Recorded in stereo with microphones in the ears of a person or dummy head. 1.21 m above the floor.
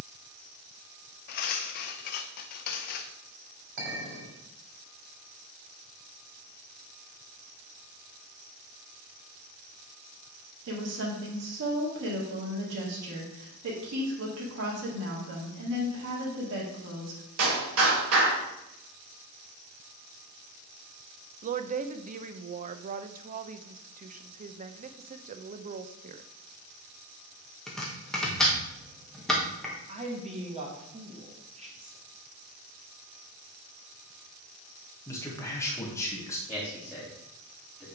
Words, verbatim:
There was something so pitiful in the gesture that Keith looked across at Malcolm and then patted the bedclothes. Lord David Dirry-Moir brought into all these institutions his magnificent and liberal spirit. I'm being a fool, she said. Mister Bashwood, she exclaimed. Yes, he said.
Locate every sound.
1.3 s cutlery clinking: 50° left (ahead or behind), 0.7 m
3.8 s a clink: 70° right (ahead or behind), 2.5 m
10.7 s a woman speaking: 80° right, 2.0 m
17.4 s a clap: 75° right (ahead or behind), 4 m
21.4 s a woman speaking: 40° right (ahead or behind), 0.5 m
27.7 s chopping: 5° left (ahead or behind), 1.5 m
29.9 s a man speaking: 30° right (ahead or behind), 1.5 m
35.1 s a man speaking: 15° left (ahead or behind), 1.6 m
36.5 s a man speaking: 10° left (ahead or behind), 2.5 m